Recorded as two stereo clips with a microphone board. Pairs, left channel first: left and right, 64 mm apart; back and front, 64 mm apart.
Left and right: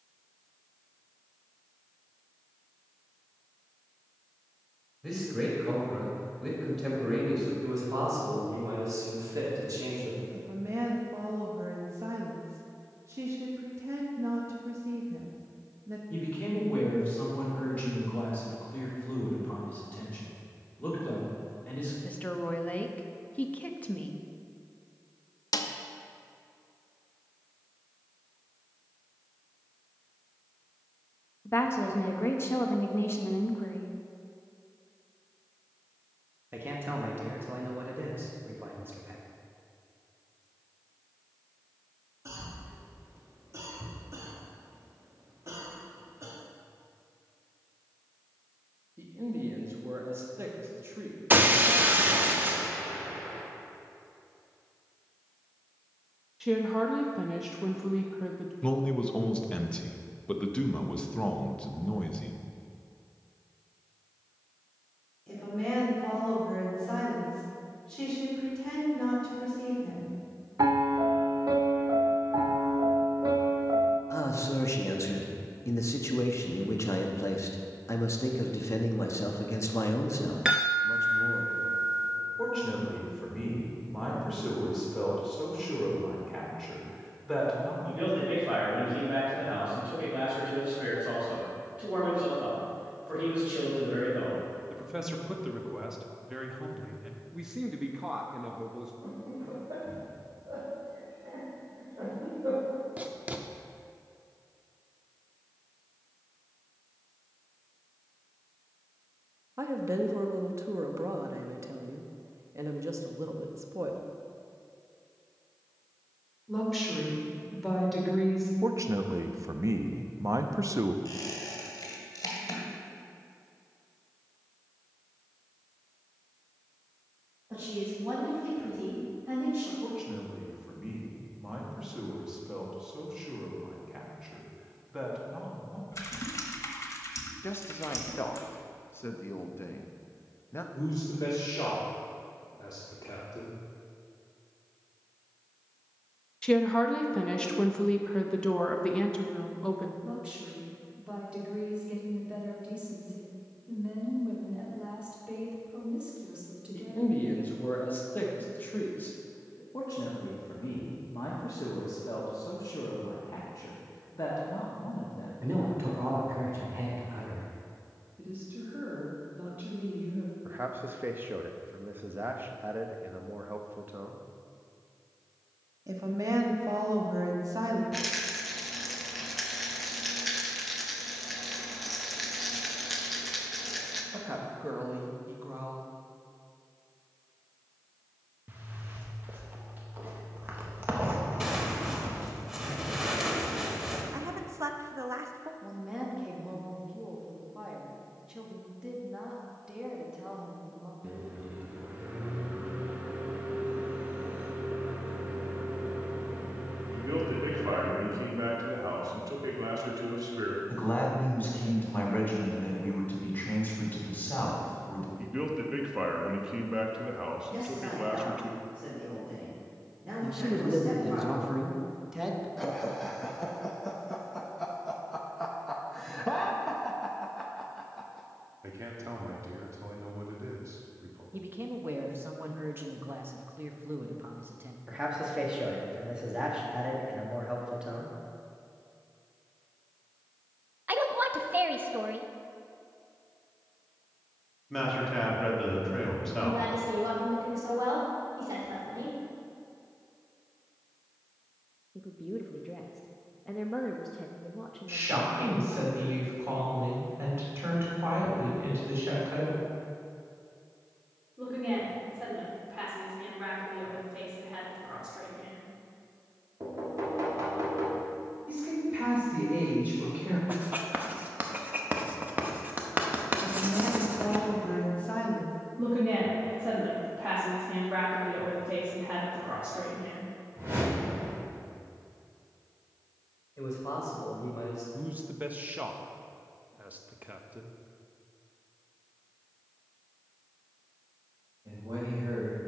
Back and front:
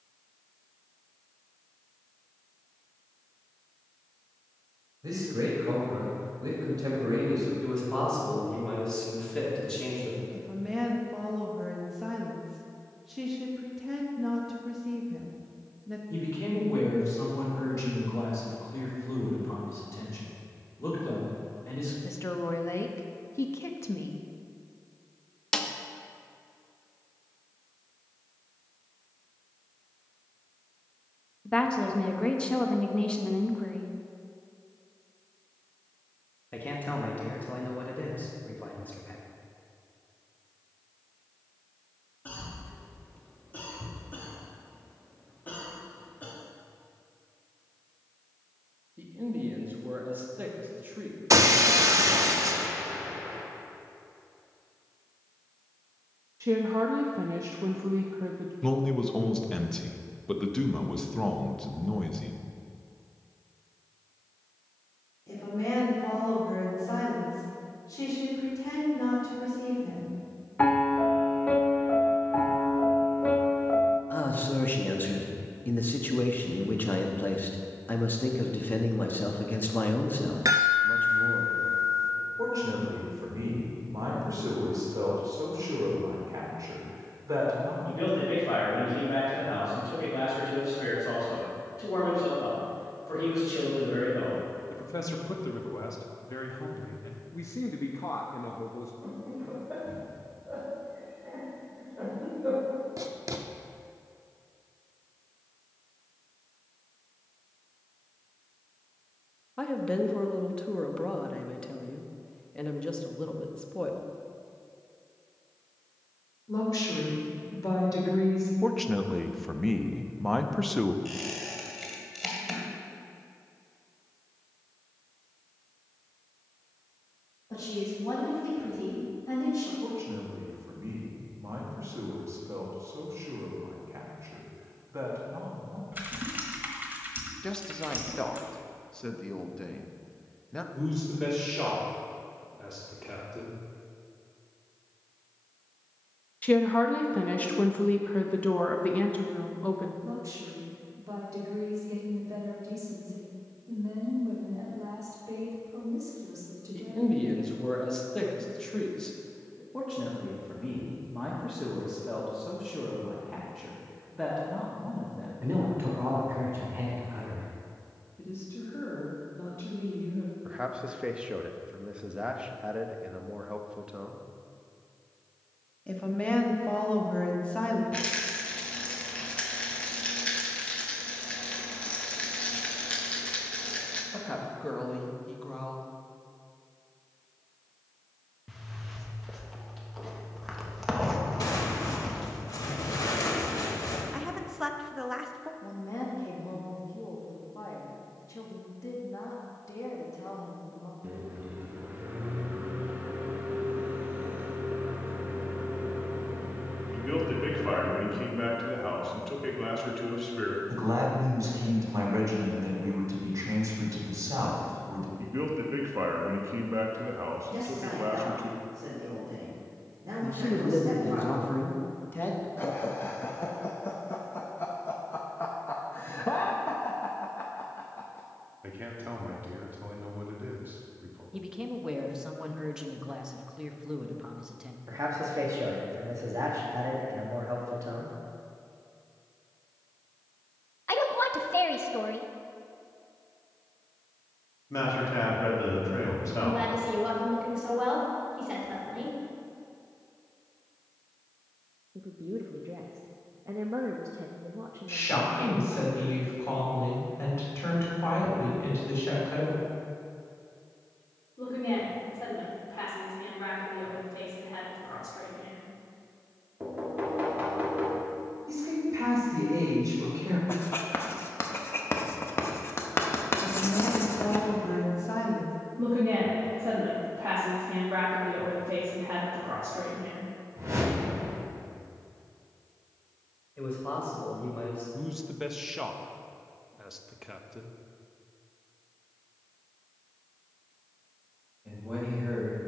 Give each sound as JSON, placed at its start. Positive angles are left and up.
{"t": 5.0, "sound": "a man speaking", "azimuth_deg": -5, "distance_m": 3.0}
{"t": 7.6, "sound": "a man speaking", "azimuth_deg": -100, "distance_m": 2.0}
{"t": 10.3, "sound": "a woman speaking", "azimuth_deg": -85, "distance_m": 0.9}
{"t": 16.1, "sound": "a man speaking", "azimuth_deg": 150, "distance_m": 2.5}
{"t": 22.0, "sound": "a woman speaking", "azimuth_deg": 150, "distance_m": 0.7}
{"t": 25.5, "sound": "a snare drum", "azimuth_deg": 100, "distance_m": 0.5}
{"t": 31.4, "sound": "a woman speaking", "azimuth_deg": 110, "distance_m": 0.8}
{"t": 36.5, "sound": "a man speaking", "azimuth_deg": -130, "distance_m": 1.0}
{"t": 42.2, "sound": "a cough", "azimuth_deg": -120, "distance_m": 1.7}
{"t": 49.0, "sound": "a man speaking", "azimuth_deg": -55, "distance_m": 1.2}
{"t": 51.3, "sound": "breaking glass", "azimuth_deg": -35, "distance_m": 0.6}
{"t": 56.4, "sound": "a woman speaking", "azimuth_deg": -10, "distance_m": 0.5}
{"t": 58.6, "sound": "a man speaking", "azimuth_deg": 120, "distance_m": 0.6}
{"t": 65.3, "sound": "a woman speaking", "azimuth_deg": 165, "distance_m": 3.0}
{"t": 70.6, "sound": "a piano", "azimuth_deg": -110, "distance_m": 0.6}
{"t": 74.1, "sound": "a man speaking", "azimuth_deg": 125, "distance_m": 0.8}
{"t": 80.5, "sound": "a chime", "azimuth_deg": -15, "distance_m": 2.0}
{"t": 82.4, "sound": "a man speaking", "azimuth_deg": -10, "distance_m": 3.0}
{"t": 87.8, "sound": "a man speaking", "azimuth_deg": -160, "distance_m": 3.0}
{"t": 94.7, "sound": "a man speaking", "azimuth_deg": -175, "distance_m": 1.0}
{"t": 97.3, "sound": "a man speaking", "azimuth_deg": -170, "distance_m": 0.6}
{"t": 99.0, "sound": "laughter", "azimuth_deg": -80, "distance_m": 2.5}
{"t": 103.0, "sound": "writing", "azimuth_deg": -25, "distance_m": 0.6}
{"t": 109.6, "sound": "a woman speaking", "azimuth_deg": -110, "distance_m": 0.8}
{"t": 116.5, "sound": "a woman speaking", "azimuth_deg": 180, "distance_m": 2.0}
{"t": 118.6, "sound": "a man speaking", "azimuth_deg": -95, "distance_m": 0.5}
{"t": 121.0, "sound": "a squeak", "azimuth_deg": 90, "distance_m": 1.7}
{"t": 127.5, "sound": "a woman speaking", "azimuth_deg": -165, "distance_m": 3.0}
{"t": 129.8, "sound": "a man speaking", "azimuth_deg": -15, "distance_m": 1.5}
{"t": 135.9, "sound": "typing on a keyboard", "azimuth_deg": 55, "distance_m": 1.0}
{"t": 137.4, "sound": "a man speaking", "azimuth_deg": 110, "distance_m": 0.6}
{"t": 140.7, "sound": "a man speaking", "azimuth_deg": 100, "distance_m": 1.6}
{"t": 146.4, "sound": "a woman speaking", "azimuth_deg": 150, "distance_m": 0.6}
{"t": 150.0, "sound": "a woman speaking", "azimuth_deg": -20, "distance_m": 2.5}
{"t": 156.7, "sound": "a man speaking", "azimuth_deg": 110, "distance_m": 1.1}
{"t": 159.7, "sound": "a man speaking", "azimuth_deg": 100, "distance_m": 1.2}
{"t": 165.4, "sound": "a man speaking", "azimuth_deg": -50, "distance_m": 2.5}
{"t": 168.2, "sound": "a woman speaking", "azimuth_deg": -145, "distance_m": 1.7}
{"t": 170.4, "sound": "a man speaking", "azimuth_deg": -65, "distance_m": 0.6}
{"t": 175.9, "sound": "a woman speaking", "azimuth_deg": -110, "distance_m": 1.1}
{"t": 177.9, "sound": "a rattle", "azimuth_deg": 175, "distance_m": 0.9}
{"t": 184.1, "sound": "a woman speaking", "azimuth_deg": -110, "distance_m": 1.1}
{"t": 188.5, "sound": "a zipper", "azimuth_deg": -90, "distance_m": 1.0}
{"t": 191.4, "sound": "tearing paper", "azimuth_deg": -175, "distance_m": 1.1}
{"t": 194.1, "sound": "a woman speaking", "azimuth_deg": -80, "distance_m": 0.6}
{"t": 195.6, "sound": "a woman speaking", "azimuth_deg": -170, "distance_m": 1.2}
{"t": 201.0, "sound": "a microwave", "azimuth_deg": -40, "distance_m": 0.8}
{"t": 206.9, "sound": "a man speaking", "azimuth_deg": -95, "distance_m": 1.5}
{"t": 210.7, "sound": "a man speaking", "azimuth_deg": 25, "distance_m": 1.9}
{"t": 215.2, "sound": "a man speaking", "azimuth_deg": -20, "distance_m": 0.9}
{"t": 217.5, "sound": "a man speaking", "azimuth_deg": -25, "distance_m": 3.0}
{"t": 220.2, "sound": "a man speaking", "azimuth_deg": -170, "distance_m": 1.0}
{"t": 222.6, "sound": "laughter", "azimuth_deg": 170, "distance_m": 0.7}
{"t": 228.6, "sound": "a man speaking", "azimuth_deg": -60, "distance_m": 1.3}
{"t": 231.3, "sound": "a man speaking", "azimuth_deg": -75, "distance_m": 0.8}
{"t": 234.9, "sound": "a man speaking", "azimuth_deg": -20, "distance_m": 1.4}
{"t": 240.9, "sound": "a woman speaking", "azimuth_deg": -145, "distance_m": 0.6}
{"t": 244.7, "sound": "a man speaking", "azimuth_deg": 170, "distance_m": 2.0}
{"t": 246.4, "sound": "a woman speaking", "azimuth_deg": -80, "distance_m": 2.5}
{"t": 251.9, "sound": "a woman speaking", "azimuth_deg": 5, "distance_m": 0.5}
{"t": 254.9, "sound": "a woman speaking", "azimuth_deg": -140, "distance_m": 3.0}
{"t": 261.4, "sound": "a woman speaking", "azimuth_deg": -170, "distance_m": 2.5}
{"t": 266.6, "sound": "knocking", "azimuth_deg": -60, "distance_m": 1.4}
{"t": 268.5, "sound": "a woman speaking", "azimuth_deg": -30, "distance_m": 3.0}
{"t": 270.5, "sound": "writing", "azimuth_deg": -145, "distance_m": 0.7}
{"t": 273.4, "sound": "a woman speaking", "azimuth_deg": 155, "distance_m": 1.5}
{"t": 275.8, "sound": "a woman speaking", "azimuth_deg": -35, "distance_m": 1.5}
{"t": 280.6, "sound": "a whoosh", "azimuth_deg": -40, "distance_m": 3.0}
{"t": 283.6, "sound": "a man speaking", "azimuth_deg": 125, "distance_m": 2.5}
{"t": 284.9, "sound": "a man speaking", "azimuth_deg": -80, "distance_m": 0.6}
{"t": 291.6, "sound": "a man speaking", "azimuth_deg": -75, "distance_m": 2.5}